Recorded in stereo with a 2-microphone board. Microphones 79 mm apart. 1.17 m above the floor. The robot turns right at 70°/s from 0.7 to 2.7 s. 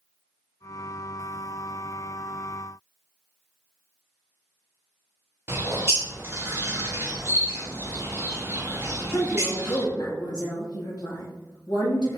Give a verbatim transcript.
Thank you. Will now he replied. One to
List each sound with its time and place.
5.5 s a bird: 30° right (ahead or behind), 0.8 m
9.1 s a woman speaking: 50° left (ahead or behind), 0.8 m